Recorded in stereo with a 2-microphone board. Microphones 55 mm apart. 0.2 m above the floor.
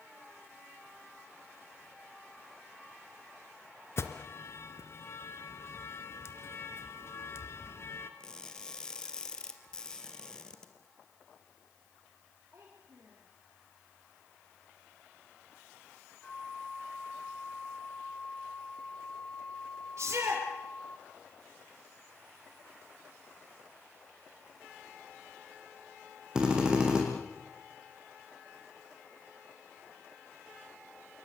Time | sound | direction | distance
4.0 | an alarm | 50° left (ahead or behind) | 2.5 m
8.2 | crushing | 10° left (ahead or behind) | 3 m
12.5 | a child speaking | 55° right (ahead or behind) | 5.5 m
16.2 | a flute | 20° left (ahead or behind) | 1.7 m
20.0 | a shout | 55° right (ahead or behind) | 5.5 m
26.4 | a drill | 20° right (ahead or behind) | 7 m